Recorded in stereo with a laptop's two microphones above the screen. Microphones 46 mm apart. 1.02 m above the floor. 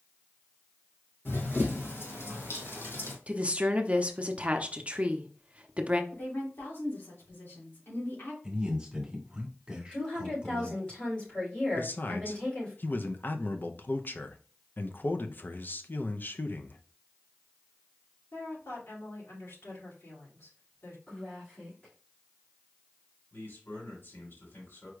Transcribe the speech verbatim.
To the stern of this was attached a tree. The branch. They rent thousands of such positions, and in the act. Any instant he might dash. Two hundred thousand tons per year Besides, have been taken. He was an admirable poacher, and quoted for his skill in shooting. Sarah thought Emily understood her feelings. They're graphic. Lise Bernard seems to think so.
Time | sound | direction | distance
1.2 | running footsteps | 55° left (ahead or behind) | 3.5 m
3.3 | a woman speaking | 30° right (ahead or behind) | 0.7 m
6.1 | a woman speaking | 60° left (ahead or behind) | 2.5 m
8.4 | a man speaking | 20° right (ahead or behind) | 2 m
9.9 | a woman speaking | 25° left (ahead or behind) | 3 m
11.8 | a man speaking | 45° left (ahead or behind) | 0.5 m
18.3 | a woman speaking | 80° left | 2.5 m
21.1 | a woman speaking | 25° left (ahead or behind) | 2.0 m
23.3 | a man speaking | 65° left (ahead or behind) | 2.5 m